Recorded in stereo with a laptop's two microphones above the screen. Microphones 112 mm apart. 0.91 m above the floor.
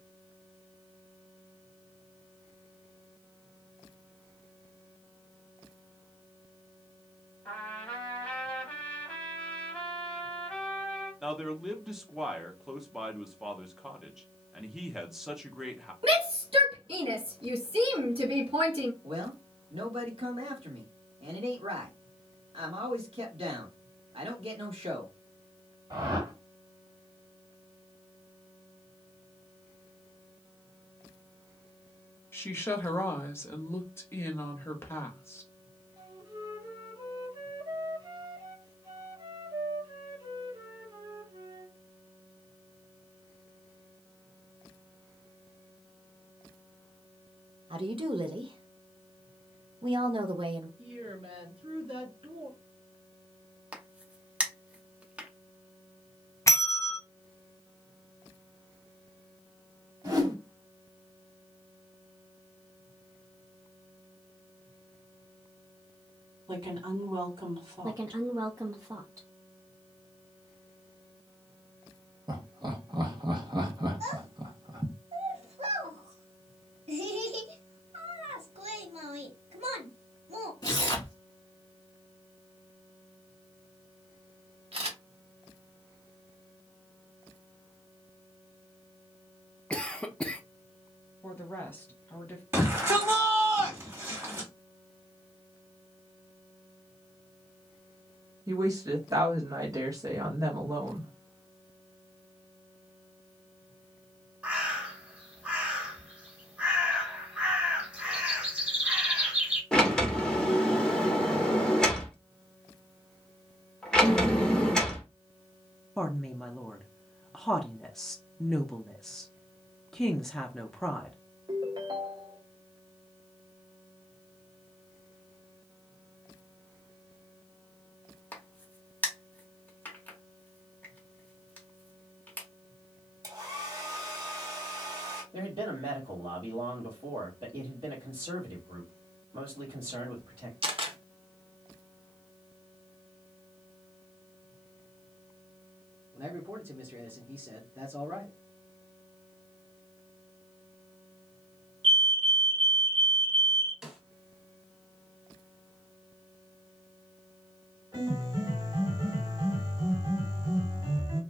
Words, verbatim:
Now there lived a squire close by to his father's cottage, and he had such a great house. Mister Penis, you seem to be pointing... Well, nobody come after me, and it ain't right. I'm always kept down. I don't get no show. She shut her eyes and looked in on her past. How do you do, Lily? We all know the way in... Here, man, through that door. Like an unwelcome thought. Like an unwelcome thought. For the rest, our def- Come on! You wasted a thousand, I dare say, on them alone. Pardon me, my lord. Haughtiness, nobleness. Kings have no pride. There had been a medical lobby long before, but it had been a conservative group, mostly concerned with protecting. When I reported to Mister Edison, he said, that's all right.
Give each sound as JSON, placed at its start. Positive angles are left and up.
{"t": 7.5, "sound": "a trumpet", "side_deg": 10, "distance_m": 1.4}
{"t": 11.2, "sound": "a man speaking", "side_deg": -5, "distance_m": 0.7}
{"t": 16.0, "sound": "a shout", "side_deg": -60, "distance_m": 1.1}
{"t": 19.0, "sound": "a man speaking", "side_deg": -60, "distance_m": 1.6}
{"t": 25.9, "sound": "a whoosh", "side_deg": -35, "distance_m": 1.8}
{"t": 32.3, "sound": "a woman speaking", "side_deg": 20, "distance_m": 1.0}
{"t": 36.0, "sound": "a flute", "side_deg": -35, "distance_m": 1.1}
{"t": 47.7, "sound": "a woman speaking", "side_deg": -50, "distance_m": 0.6}
{"t": 50.8, "sound": "a woman speaking", "side_deg": -60, "distance_m": 1.6}
{"t": 53.7, "sound": "a crack", "side_deg": -10, "distance_m": 0.7}
{"t": 56.5, "sound": "a bell", "side_deg": 25, "distance_m": 0.7}
{"t": 60.0, "sound": "a whoosh", "side_deg": -35, "distance_m": 1.7}
{"t": 66.5, "sound": "a woman speaking", "side_deg": -45, "distance_m": 1.9}
{"t": 67.8, "sound": "a woman speaking", "side_deg": -30, "distance_m": 0.7}
{"t": 72.3, "sound": "laughter", "side_deg": -40, "distance_m": 0.8}
{"t": 74.0, "sound": "a child speaking", "side_deg": -75, "distance_m": 1.2}
{"t": 80.6, "sound": "tearing paper", "side_deg": 35, "distance_m": 1.2}
{"t": 84.7, "sound": "a camera shutter", "side_deg": -65, "distance_m": 1.2}
{"t": 89.7, "sound": "a cough", "side_deg": 10, "distance_m": 0.6}
{"t": 91.2, "sound": "a woman speaking", "side_deg": 20, "distance_m": 1.0}
{"t": 92.5, "sound": "a shout", "side_deg": -30, "distance_m": 1.8}
{"t": 98.5, "sound": "a woman speaking", "side_deg": -30, "distance_m": 1.2}
{"t": 104.4, "sound": "a bird", "side_deg": -10, "distance_m": 1.4}
{"t": 109.7, "sound": "a sliding door", "side_deg": 5, "distance_m": 1.1}
{"t": 116.0, "sound": "a woman speaking", "side_deg": 5, "distance_m": 0.5}
{"t": 121.5, "sound": "a ringtone", "side_deg": -45, "distance_m": 0.7}
{"t": 128.3, "sound": "a crack", "side_deg": 15, "distance_m": 1.0}
{"t": 133.2, "sound": "a hair dryer", "side_deg": -35, "distance_m": 1.9}
{"t": 135.3, "sound": "a man speaking", "side_deg": -50, "distance_m": 1.5}
{"t": 140.6, "sound": "a camera shutter", "side_deg": -55, "distance_m": 0.9}
{"t": 146.1, "sound": "a man speaking", "side_deg": -20, "distance_m": 0.9}
{"t": 151.8, "sound": "a fire alarm", "side_deg": 20, "distance_m": 1.2}
{"t": 153.8, "sound": "a snare drum", "side_deg": -5, "distance_m": 1.0}
{"t": 157.9, "sound": "a piano", "side_deg": -40, "distance_m": 1.8}